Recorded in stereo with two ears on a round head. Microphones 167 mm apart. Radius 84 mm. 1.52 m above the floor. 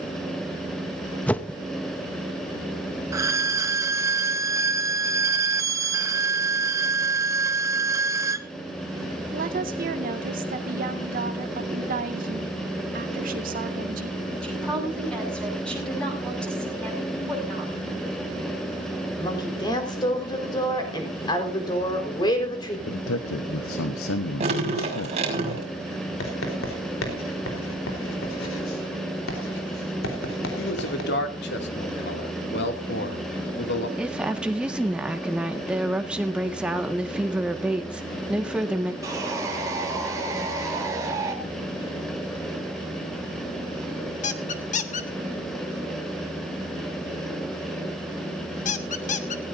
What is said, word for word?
Let us here notice that the young daughter had replied here after she saw him. She probably answered that she did not want to see him, would not. The monkey danced over to the door and out of the door, away to the tree. Protected with some sending. Of a dark chestnut, well formed. If after using the aconite the eruption breaks out and the fever abates, no further men-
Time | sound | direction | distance
1.3 | a whoosh | 10° left (ahead or behind) | 0.8 m
3.1 | a violin | 15° right (ahead or behind) | 0.8 m
9.3 | a woman speaking | 50° right (ahead or behind) | 2 m
14.4 | a woman speaking | 5° left (ahead or behind) | 7 m
19.2 | a woman speaking | 25° left (ahead or behind) | 4.5 m
22.9 | a man speaking | 85° left | 1.1 m
24.4 | dripping | 35° right (ahead or behind) | 5 m
26.2 | writing | 85° left | 4 m
30.6 | a man speaking | 65° left (ahead or behind) | 2.5 m
34.0 | a woman speaking | 5° right (ahead or behind) | 1.8 m
39.0 | sawing | 20° right (ahead or behind) | 3.5 m
44.2 | a squeak | 40° left (ahead or behind) | 1.2 m